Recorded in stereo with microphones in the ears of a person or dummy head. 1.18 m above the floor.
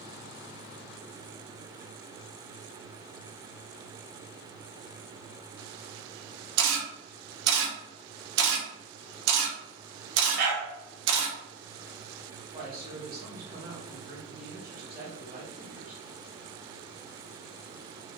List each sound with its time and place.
6.6 s a camera shutter: 65° right (ahead or behind), 0.8 m
10.4 s a dog barking: 50° right (ahead or behind), 1.0 m
12.5 s a man speaking: 50° right (ahead or behind), 1.2 m